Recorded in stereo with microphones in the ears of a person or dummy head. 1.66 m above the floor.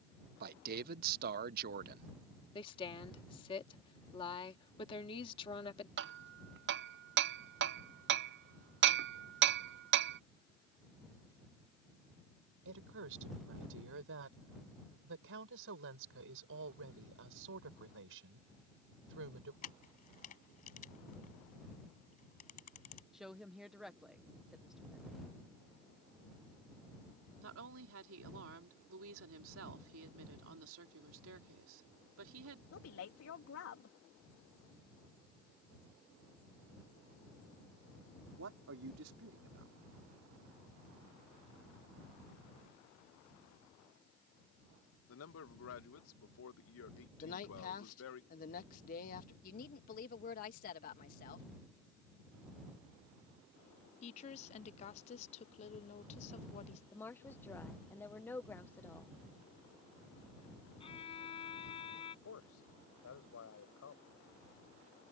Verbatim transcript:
by David Starr Jordan. They stand, sit, lie, with their knees drawn up and It occurs to me, my dear, that the Countess Olenska is already a sort of relation through Medu- Show him here directly, said Mister Bennet. Not only had he alarmed Louise and himself, he admitted, on the circular staircase, but he had... You'll be late for your grub. What are you disputing about? The number of graduates before the year eighteen twelve. The night passed, very... and the next day after... You needn't believe a word I said about myself. Beatrice and Augustus took little notice of what he said. The marsh was dry, and there were no grouse at all. Of course. That is why I have come.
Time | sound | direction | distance
0.4 | a man speaking | 55° right (ahead or behind) | ?
2.5 | a woman speaking | 30° left (ahead or behind) | ?
6.0 | hammering | 70° right (ahead or behind) | ?
12.7 | a woman speaking | 75° right (ahead or behind) | ?
19.6 | a camera shutter | 50° left (ahead or behind) | ?
23.1 | a woman speaking | 5° right (ahead or behind) | ?
27.4 | a woman speaking | 85° right | ?
32.7 | a woman speaking | 80° left | ?
38.4 | a man speaking | 65° right (ahead or behind) | ?
45.1 | a man speaking | 80° left | ?
47.2 | a man speaking | 50° left (ahead or behind) | ?
49.4 | a woman speaking | 50° left (ahead or behind) | ?
54.0 | a woman speaking | 40° left (ahead or behind) | ?
56.9 | a woman speaking | 10° left (ahead or behind) | ?
60.8 | a violin | 35° left (ahead or behind) | ?
62.2 | a man speaking | 85° left | ?